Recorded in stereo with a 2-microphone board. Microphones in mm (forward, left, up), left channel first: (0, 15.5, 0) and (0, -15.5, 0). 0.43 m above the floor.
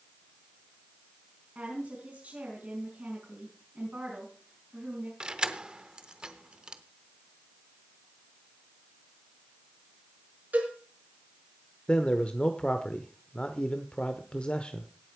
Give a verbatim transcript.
Adam took his chair again mechanically, and Bartle, for whom there Then there was no property, not even private possession.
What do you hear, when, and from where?
1.6 s a woman speaking: 50° right (ahead or behind), 5.5 m
5.2 s keys jangling: 25° right (ahead or behind), 0.7 m
10.5 s a cowbell: 60° right (ahead or behind), 5.5 m
11.9 s a man speaking: 35° left (ahead or behind), 1.1 m